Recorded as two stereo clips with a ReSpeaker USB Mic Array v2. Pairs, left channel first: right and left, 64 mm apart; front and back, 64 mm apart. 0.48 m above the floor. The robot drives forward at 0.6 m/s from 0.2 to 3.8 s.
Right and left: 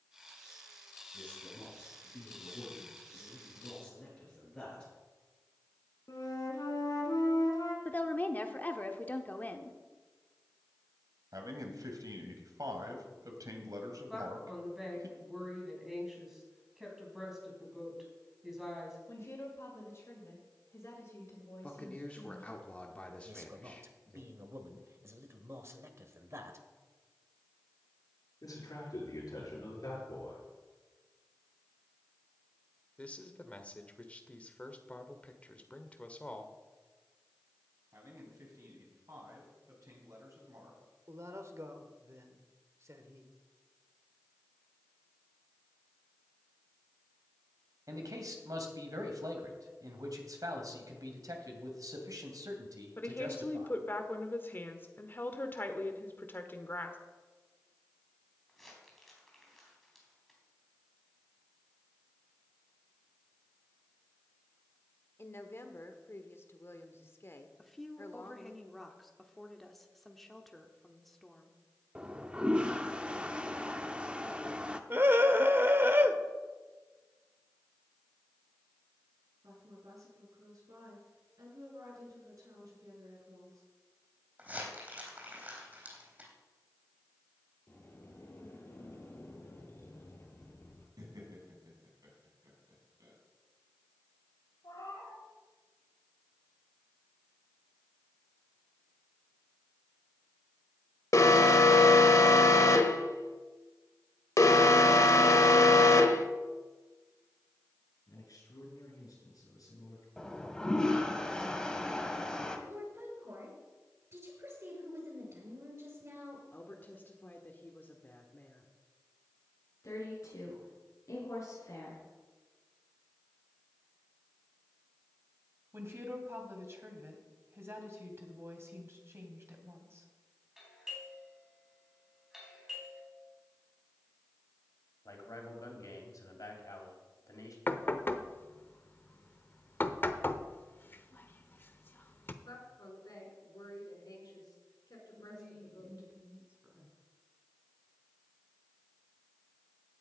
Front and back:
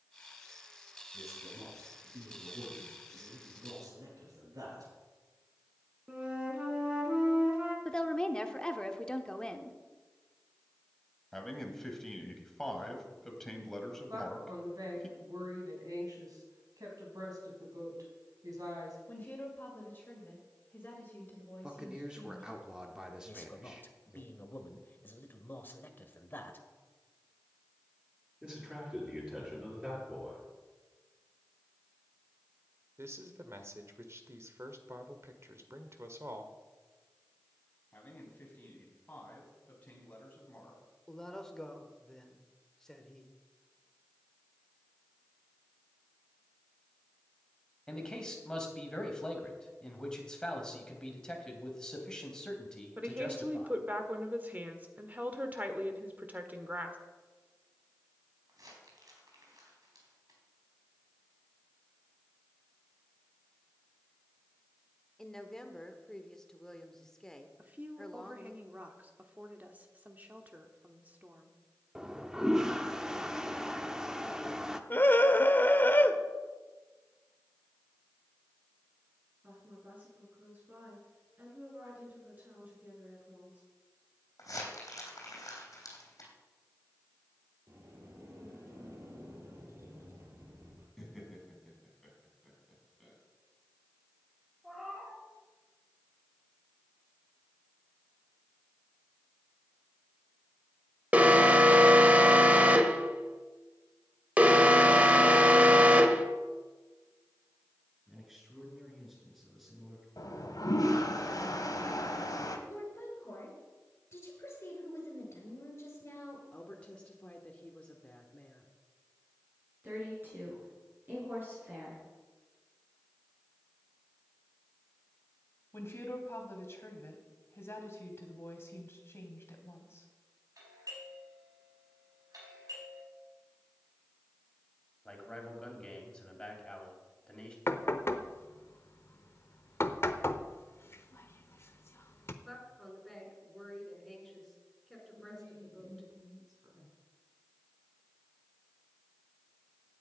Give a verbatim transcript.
有人啊，进入游泳池时一定要锁紧绳带，But they'll remain there forever if we don't go in. Having in fifteen eighty-five obtained letters of Back marque, on the bank, worried and anxious, kept abreast of the boat, his eyes When Fyodor Pavlovitch heard of it, his attitude to the boy seemed to Buccaneers were change. outlawed by the Miss Spanish. Grammont, being a woman, is a little more selective than that. this attracted the attention of the fat boy. This is the message which these first Bible pictures bring to us all. Having in fifteen eighty-five obtained letters of marque, Let us go, then, said he. And the case must be very flagrant, in which its fallacy could be detected with sufficient certainty But he to hastily justify. put back one of his hands and held her tightly in his protecting grasp. In November, previous to William's escape, A few her long- overhanging rocks afforded us some shelter from the storm. Fatima Bassett were close by, and we will ride into the town together at once. An extraordinary instance of a similar. Lord Fencourt, did you perceive who was in the dining room just now? Albert testified that he was a bad man. thirty-two. A horse fair. When Fyodor Pavlovitch heard of it, his attitude to the boy seemed changed at once. Like rival gun gangs in a back alley, the nation. 外面在睡觉。 Back on the bank, worried and anxious, kept abreast of the boat. Independence forever.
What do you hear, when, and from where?
1.1 s a man speaking: 155° right, 5.5 m; by 4.9 s 160° right, 7 m
6.1 s a flute: 110° right, 2.5 m
7.8 s a woman speaking: 65° right, 1.1 m
11.3 s a man speaking: 80° left, 2.5 m
14.1 s a woman speaking: 175° left, 4 m
19.1 s a woman speaking: 60° right, 2.5 m
21.6 s a man speaking: 120° right, 1.3 m
23.2 s a man speaking: 50° left, 1.6 m
28.4 s a man speaking: 110° right, 7.5 m
33.0 s a man speaking: 155° right, 1.4 m
37.9 s a man speaking: 60° left, 4.5 m
41.1 s a man speaking: 80° left, 1.6 m
47.9 s a man speaking: 75° left, 2.5 m
53.0 s a woman speaking: 130° right, 1.3 m
58.5 s crumpling: 175° right, 3.5 m
65.2 s a woman speaking: 80° right, 1.4 m
67.6 s a woman speaking: 175° right, 1.1 m
72.0 s a toilet flushing: 120° left, 0.8 m
74.9 s a scream: 45° left, 1.3 m
79.4 s a woman speaking: 115° left, 6 m
84.4 s crumpling: 30° left, 4 m
87.7 s a sliding door: 140° right, 2.5 m
91.0 s laughter: 85° left, 4.5 m
94.6 s a cat meowing: 100° right, 5.5 m
101.1 s an alarm: 115° right, 1.0 m
108.1 s a man speaking: 95° right, 6.5 m
110.2 s a toilet flushing: 10° right, 1.7 m
112.7 s a woman speaking: 50° left, 6.5 m
116.5 s a woman speaking: 55° right, 1.4 m
119.8 s a woman speaking: 125° right, 6 m
125.7 s a woman speaking: 45° left, 2.5 m
130.6 s a doorbell: 175° left, 4.5 m
135.1 s a man speaking: 75° right, 3.5 m
137.7 s knocking: 40° right, 0.8 m
142.4 s a woman speaking: 95° right, 5 m
145.2 s a woman speaking: 160° left, 4.5 m